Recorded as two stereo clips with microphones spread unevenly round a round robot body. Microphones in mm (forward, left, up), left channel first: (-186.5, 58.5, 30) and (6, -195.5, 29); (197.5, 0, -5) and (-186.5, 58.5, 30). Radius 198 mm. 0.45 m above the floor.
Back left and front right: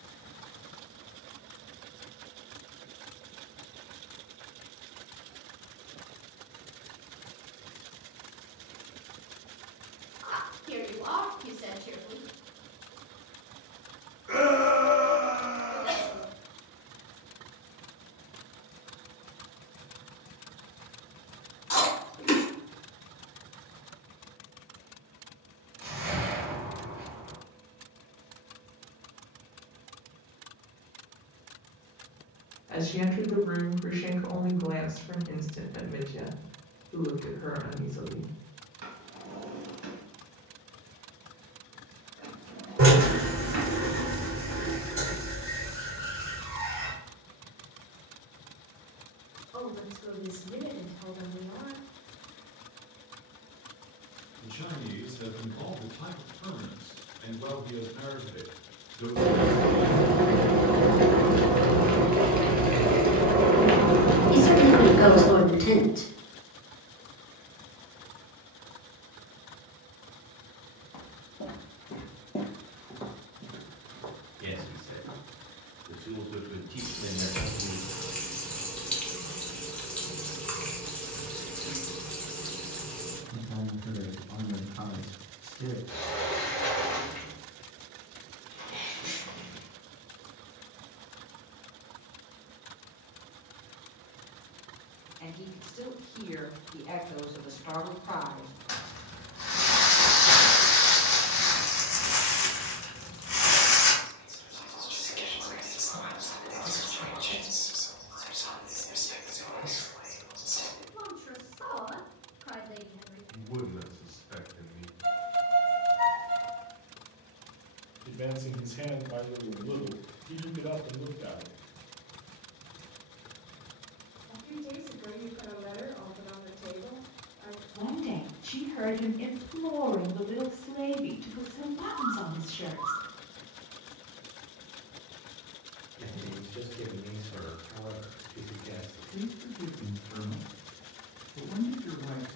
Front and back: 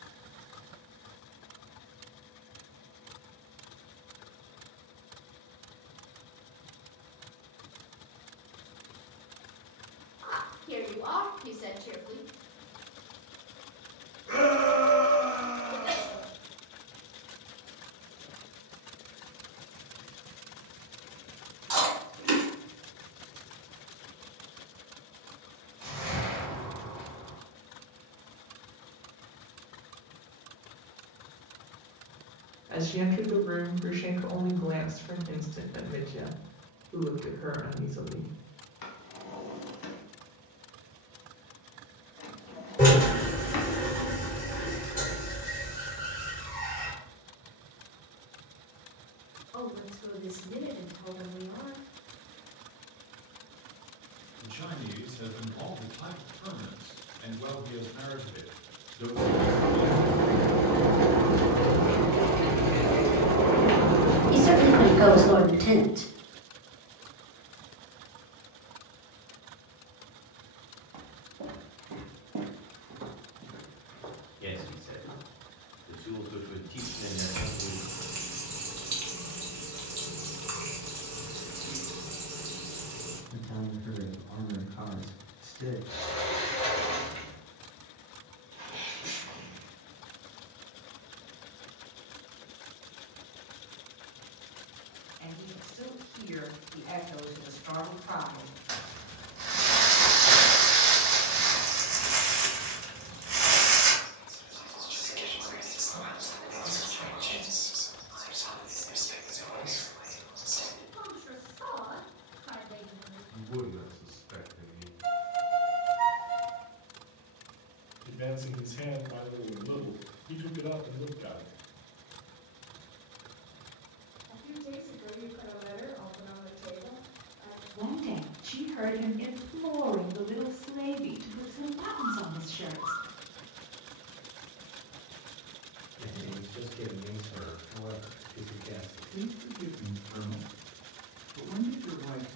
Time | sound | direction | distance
10.2 | a woman speaking | 60° right | 0.9 m
14.3 | a shout | 45° right | 2.0 m
15.7 | a sneeze | 90° left | 0.9 m
21.7 | chewing | straight behind | 1.7 m
25.8 | a whoosh | 95° right | 1.5 m
32.7 | a woman speaking | 90° left | 1.0 m
38.8 | a drawer | 10° right | 0.9 m
42.8 | a drill | 85° right | 2.0 m
49.5 | a woman speaking | 20° left | 0.8 m
54.4 | a man speaking | 130° left | 1.1 m
59.2 | boiling | 120° right | 0.8 m
64.3 | a woman speaking | 175° left | 1.4 m
70.9 | footsteps | 150° left | 1.1 m
74.4 | a man speaking | 10° right | 1.5 m
76.8 | a running tap | 145° right | 0.9 m
83.3 | a man speaking | 60° right | 1.9 m
85.9 | a sliding door | 50° left | 0.6 m
88.5 | a sneeze | 75° right | 1.8 m
95.2 | a woman speaking | 175° right | 1.8 m
98.7 | crumpling | 160° left | 0.9 m
104.0 | whispering | 145° left | 1.2 m
110.9 | a woman speaking | 160° right | 1.2 m
113.3 | a man speaking | 135° right | 1.5 m
115.0 | a violin | 50° right | 1.9 m
118.0 | a man speaking | straight ahead | 0.8 m
124.3 | a woman speaking | 115° right | 1.5 m
127.8 | a woman speaking | 140° left | 0.8 m
131.9 | a bird | 30° right | 1.5 m
136.0 | a man speaking | 155° right | 1.3 m
139.1 | a man speaking | 160° left | 0.8 m